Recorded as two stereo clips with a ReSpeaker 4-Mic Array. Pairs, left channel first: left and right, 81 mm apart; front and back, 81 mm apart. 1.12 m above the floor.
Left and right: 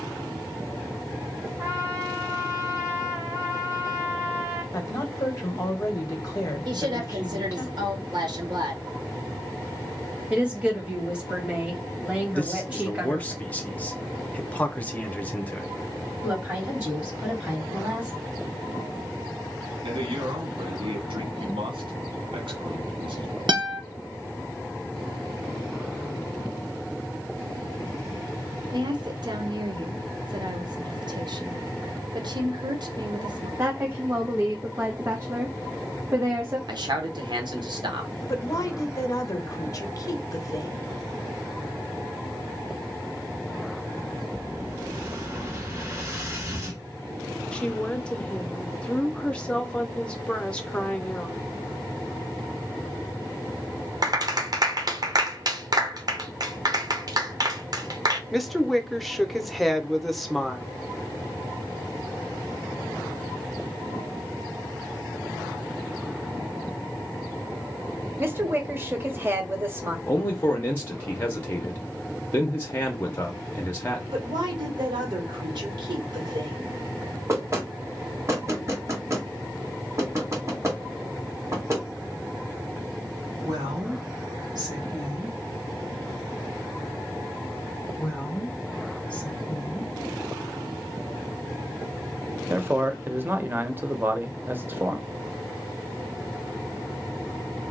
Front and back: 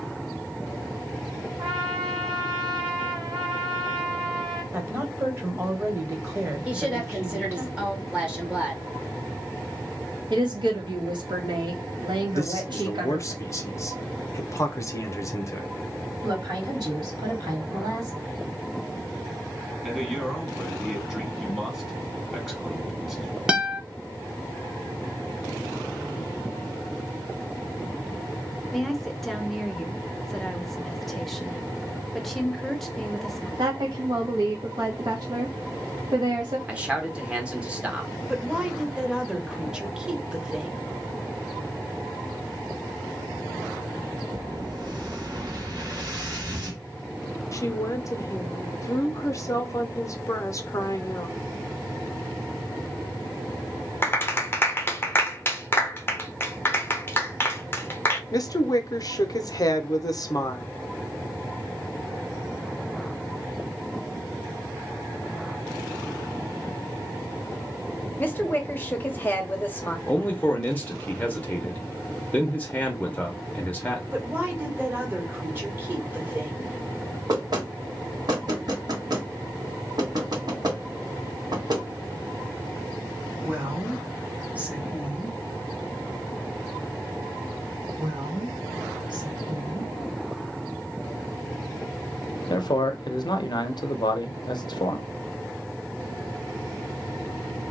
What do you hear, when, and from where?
1.6 s a trumpet: 150° right, 1.9 m
4.7 s a woman speaking: 130° left, 1.0 m
6.7 s a woman speaking: 105° right, 1.1 m
10.3 s a woman speaking: 165° right, 1.4 m
12.3 s a man speaking: 25° left, 0.7 m
16.2 s a woman speaking: 150° right, 1.8 m
19.8 s a man speaking: 95° right, 1.5 m
23.5 s a guitar: 100° right, 0.8 m
28.7 s a woman speaking: 85° right, 0.8 m
33.6 s a woman speaking: 150° right, 0.7 m
36.7 s a man speaking: 105° right, 1.0 m
38.3 s a woman speaking: 105° left, 0.7 m
44.3 s an explosion: 150° right, 1.6 m
47.5 s a woman speaking: 15° left, 0.6 m
54.0 s a clap: 60° right, 0.6 m
58.3 s a woman speaking: straight ahead, 0.6 m
68.2 s a woman speaking: 50° right, 0.8 m
70.1 s a man speaking: 55° left, 0.7 m
74.1 s a woman speaking: 115° right, 1.5 m
77.3 s knocking: 145° right, 1.3 m
83.4 s a woman speaking: 110° right, 1.4 m
88.0 s a woman speaking: 170° left, 1.0 m
92.5 s a man speaking: 25° right, 0.5 m